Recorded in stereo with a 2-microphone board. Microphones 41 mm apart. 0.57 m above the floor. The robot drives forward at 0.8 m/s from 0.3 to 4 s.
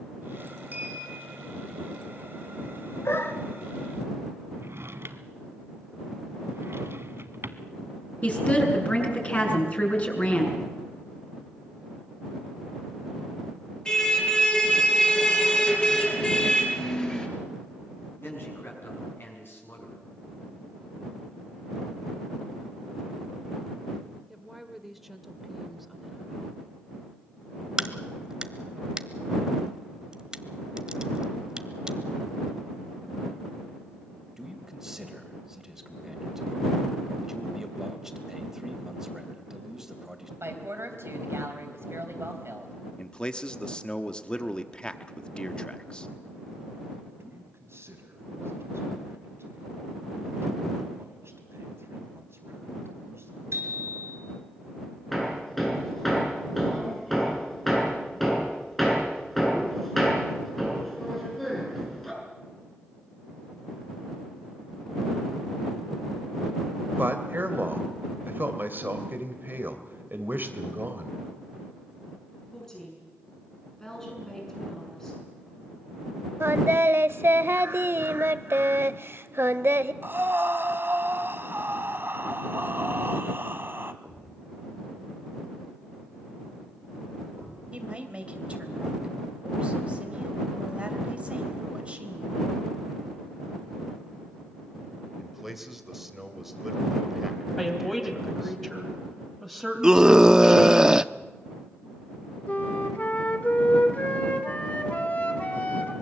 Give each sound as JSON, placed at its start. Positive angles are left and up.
{"t": 0.7, "sound": "a clink", "side_deg": -40, "distance_m": 5.5}
{"t": 3.0, "sound": "a dog barking", "side_deg": 70, "distance_m": 2.0}
{"t": 4.6, "sound": "a drawer", "side_deg": -70, "distance_m": 1.1}
{"t": 8.2, "sound": "a woman speaking", "side_deg": 35, "distance_m": 5.5}
{"t": 13.8, "sound": "a car horn", "side_deg": 20, "distance_m": 4.0}
{"t": 18.2, "sound": "a man speaking", "side_deg": 60, "distance_m": 6.5}
{"t": 24.3, "sound": "a woman speaking", "side_deg": -5, "distance_m": 1.8}
{"t": 27.8, "sound": "a crack", "side_deg": -20, "distance_m": 1.0}
{"t": 34.4, "sound": "a man speaking", "side_deg": -15, "distance_m": 3.0}
{"t": 40.4, "sound": "a woman speaking", "side_deg": -75, "distance_m": 4.0}
{"t": 43.0, "sound": "a man speaking", "side_deg": 20, "distance_m": 1.1}
{"t": 47.2, "sound": "a man speaking", "side_deg": -75, "distance_m": 4.0}
{"t": 53.5, "sound": "a bicycle bell", "side_deg": -75, "distance_m": 6.0}
{"t": 55.1, "sound": "hammering", "side_deg": 5, "distance_m": 6.0}
{"t": 67.0, "sound": "a man speaking", "side_deg": -50, "distance_m": 2.5}
{"t": 72.5, "sound": "a woman speaking", "side_deg": 15, "distance_m": 6.0}
{"t": 76.4, "sound": "singing", "side_deg": -70, "distance_m": 0.6}
{"t": 80.0, "sound": "breathing", "side_deg": -60, "distance_m": 1.1}
{"t": 84.0, "sound": "a thud", "side_deg": -65, "distance_m": 9.5}
{"t": 87.7, "sound": "a woman speaking", "side_deg": -25, "distance_m": 3.0}
{"t": 95.2, "sound": "a man speaking", "side_deg": -10, "distance_m": 2.5}
{"t": 97.6, "sound": "a woman speaking", "side_deg": 5, "distance_m": 2.5}
{"t": 99.8, "sound": "a scream", "side_deg": -20, "distance_m": 0.6}
{"t": 102.5, "sound": "a flute", "side_deg": 35, "distance_m": 2.0}